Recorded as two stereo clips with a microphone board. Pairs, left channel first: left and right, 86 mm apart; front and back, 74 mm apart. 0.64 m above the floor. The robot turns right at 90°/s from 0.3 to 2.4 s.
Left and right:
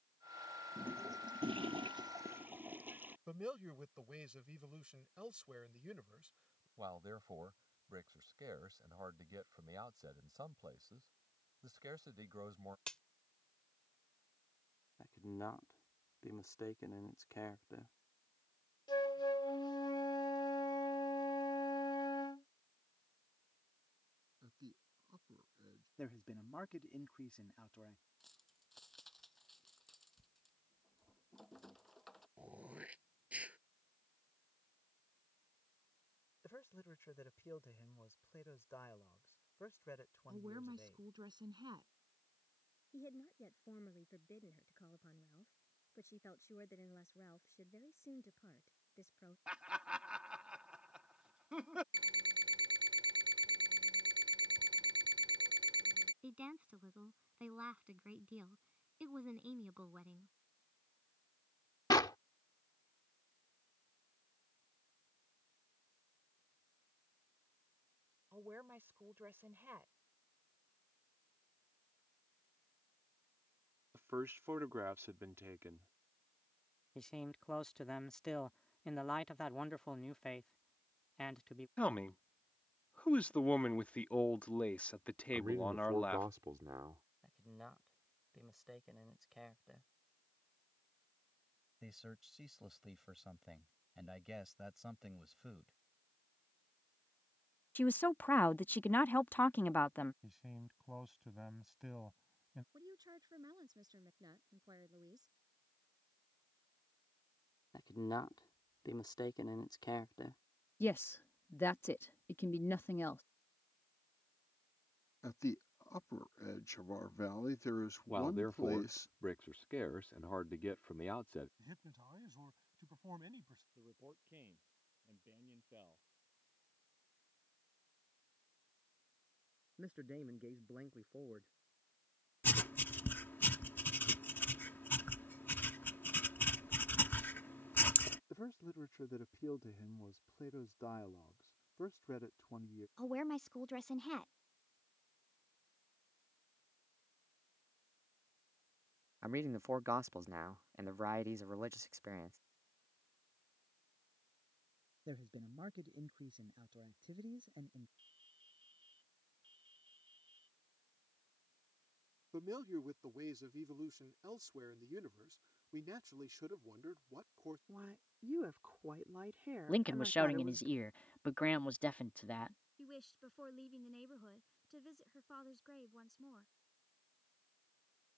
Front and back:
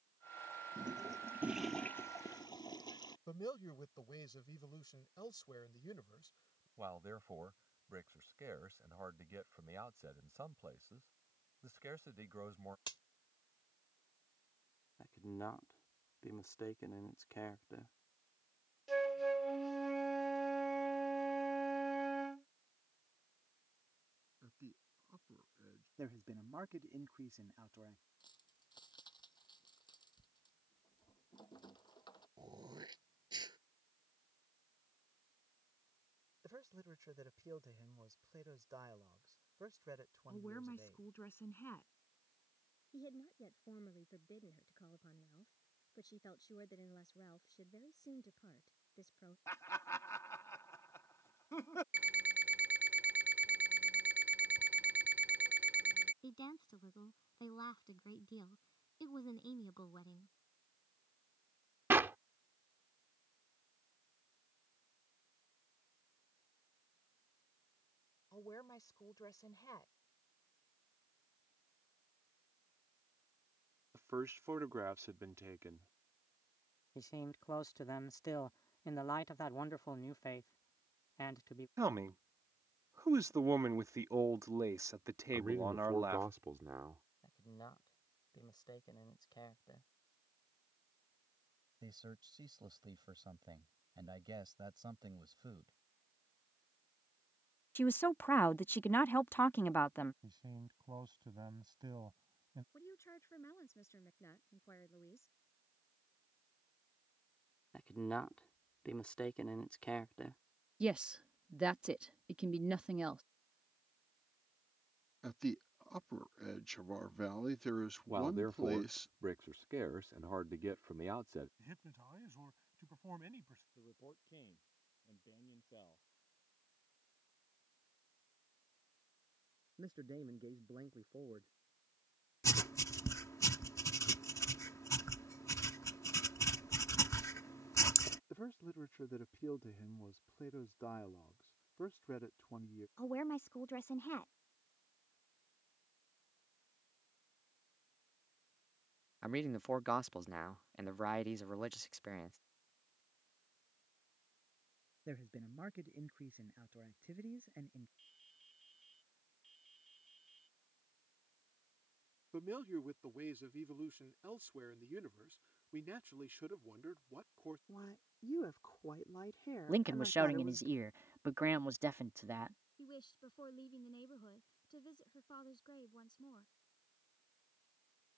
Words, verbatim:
familiar with the ways of evolution elsewhere in the universe. While therefore bricks are scarce and hard to get from the outset in some places, the scarcity grows more. I could not be mistaken in its character. At the upper edge, there has been a marked increase in outdoor activity. The first literature that appealed to him was Plato's Dialogues, first read at twenty I'll years of age. I'll wear my school dress and hat. He had not yet formally forbidden her to call upon Ralph, but she felt sure that unless Ralph should very soon depart, this pro... They danced a little, they laughed a great deal. It was an amiable wedding. I'll wear my school dress and hat. The first photographs had been taken. He seemed close to them still, in the light of that wonderful new faith, and to be... Tell me, who is the woman with the old lace at the table on our left? Gospels now. I could not be mistaken in its character. They searched ceaselessly for something, and I guess that something was food. She was so proud that she could not help talking about them. He seemed close to them still. In what do you charge for melons, Mister McNutt? Inquired Louise. I could not be mistaken in its character. Yes, that's it. It can be nothing else. At the upper edge of our valley, there is While one therefore, place... bricks are scarce and hard to get from the outset. To hypnotize or to perform any... The report came, and Banyan fell. Mister Damon gazed blankly forward. The first literature that appealed to him was Plato's Dialogues, first read at twenty years. I'll wear my school dress and hat. I'm reading the four Gospels now, and the varieties of religious experience. There has been a marked increase in outdoor activities and in... Familiar with the ways of evolution elsewhere in the universe, we naturally should have wondered what course... Why, you have quite light hair. Lincoln was shouting in his ear, but Graham was deafened to that. She wished, before leaving the neighborhood, to visit her father's grave once more.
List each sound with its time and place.
0.8 s a toilet flushing: 170° right; by 3.2 s 20° right
3.3 s a man speaking: 15° right
6.8 s a man speaking: 130° right
12.9 s a crack: 10° left
15.0 s a man speaking: 45° left
18.9 s a flute: 90° left
24.4 s a man speaking: 125° right
26.0 s a man speaking: 160° left
28.2 s keys jangling: straight ahead
32.4 s throat clearing: 165° right
36.4 s a man speaking: 150° left
40.3 s a woman speaking: 60° right
42.9 s a woman speaking: 30° left
49.5 s laughter: 20° right
51.9 s an alarm clock: 115° right
56.2 s a woman speaking: 15° right
61.9 s a clap: 125° left
68.3 s a woman speaking: 25° right
73.9 s a man speaking: 145° right
77.0 s a man speaking: 10° left
81.8 s a man speaking: 160° left
85.3 s a man speaking: 130° right
87.2 s a man speaking: straight ahead
91.8 s a man speaking: 175° right
97.8 s a woman speaking: 40° left
100.2 s a man speaking: straight behind
102.7 s a woman speaking: 50° right
107.7 s a man speaking: 70° left
110.8 s a woman speaking: 120° left
115.2 s a man speaking: 85° left
118.1 s a man speaking: 155° left
121.6 s a man speaking: 125° right
123.8 s a man speaking: 25° right
129.8 s a man speaking: 165° right
132.4 s writing: 30° left
138.3 s a man speaking: 50° left
143.0 s a woman speaking: 10° left
149.2 s a man speaking: 95° right
155.1 s a man speaking: 115° right
158.0 s dripping: 90° right
162.3 s a man speaking: 120° right
167.7 s a woman speaking: 20° right
169.7 s a man speaking: 155° left
172.8 s a woman speaking: straight ahead